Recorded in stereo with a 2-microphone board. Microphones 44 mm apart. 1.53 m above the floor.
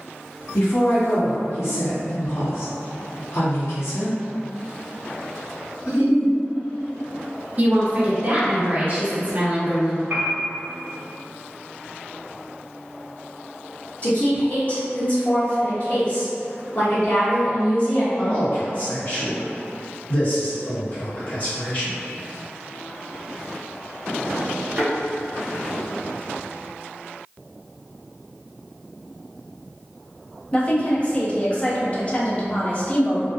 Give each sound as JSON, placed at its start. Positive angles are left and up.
{"t": 0.6, "sound": "a woman speaking", "side_deg": 70, "distance_m": 0.6}
{"t": 5.9, "sound": "a giggle", "side_deg": -25, "distance_m": 1.9}
{"t": 7.6, "sound": "a woman speaking", "side_deg": -40, "distance_m": 0.9}
{"t": 10.1, "sound": "a piano", "side_deg": -55, "distance_m": 0.8}
{"t": 14.0, "sound": "a woman speaking", "side_deg": 35, "distance_m": 1.0}
{"t": 18.2, "sound": "a man speaking", "side_deg": 35, "distance_m": 1.3}
{"t": 24.8, "sound": "a thud", "side_deg": -25, "distance_m": 1.3}
{"t": 30.5, "sound": "a woman speaking", "side_deg": 30, "distance_m": 0.7}